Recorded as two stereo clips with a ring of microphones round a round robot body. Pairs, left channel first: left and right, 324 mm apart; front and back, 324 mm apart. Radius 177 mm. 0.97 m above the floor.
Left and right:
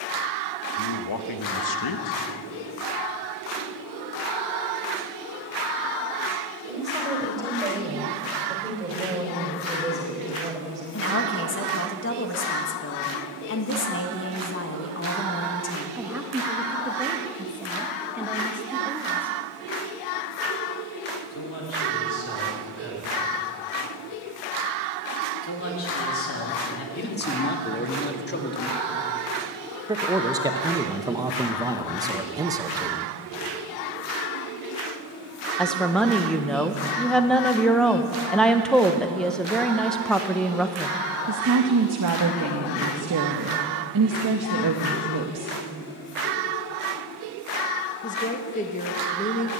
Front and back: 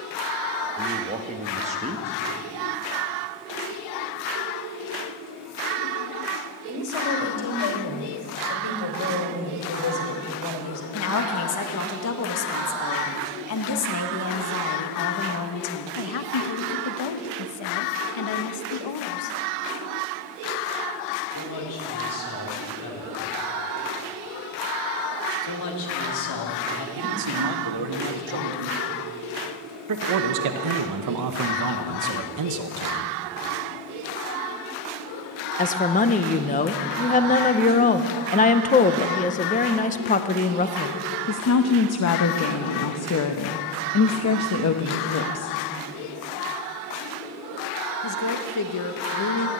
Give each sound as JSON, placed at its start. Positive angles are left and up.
{"t": 0.8, "sound": "a man speaking", "azimuth_deg": 110, "distance_m": 1.2}
{"t": 6.7, "sound": "a woman speaking", "azimuth_deg": -10, "distance_m": 3.5}
{"t": 10.9, "sound": "a woman speaking", "azimuth_deg": 40, "distance_m": 1.3}
{"t": 15.9, "sound": "a woman speaking", "azimuth_deg": -5, "distance_m": 1.0}
{"t": 21.3, "sound": "a man speaking", "azimuth_deg": 35, "distance_m": 3.5}
{"t": 25.4, "sound": "a man speaking", "azimuth_deg": 35, "distance_m": 3.0}
{"t": 26.9, "sound": "a man speaking", "azimuth_deg": 150, "distance_m": 1.6}
{"t": 29.9, "sound": "a man speaking", "azimuth_deg": -170, "distance_m": 0.9}
{"t": 35.6, "sound": "a woman speaking", "azimuth_deg": 5, "distance_m": 0.7}
{"t": 41.3, "sound": "a woman speaking", "azimuth_deg": -45, "distance_m": 0.9}
{"t": 48.0, "sound": "a woman speaking", "azimuth_deg": 25, "distance_m": 1.2}